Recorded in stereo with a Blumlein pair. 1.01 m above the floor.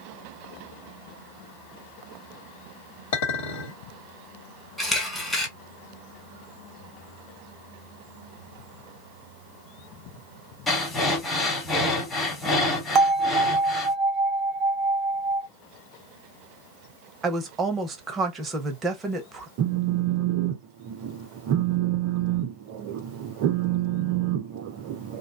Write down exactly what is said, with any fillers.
I was almost conscious of a definite pr-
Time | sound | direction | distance
3.1 | a clink | 55° left | 1.2 m
4.8 | a camera shutter | 5° left | 1.4 m
10.7 | breathing | 10° left | 1.4 m
12.9 | a bell | 30° right | 0.5 m
17.2 | a woman speaking | 20° right | 0.8 m
19.6 | a phone buzzing | 45° right | 0.6 m